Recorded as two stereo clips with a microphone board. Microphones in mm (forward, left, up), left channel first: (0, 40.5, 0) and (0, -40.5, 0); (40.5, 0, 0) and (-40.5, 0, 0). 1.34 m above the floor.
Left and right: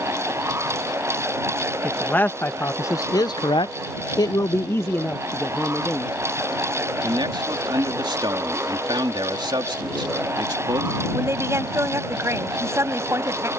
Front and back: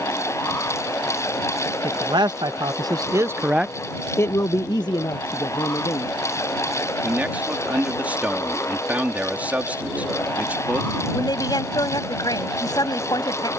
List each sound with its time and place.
1.8 s a man speaking: 160° left; by 6.1 s 15° left
7.0 s a man speaking: 110° right
11.1 s a woman speaking: 35° right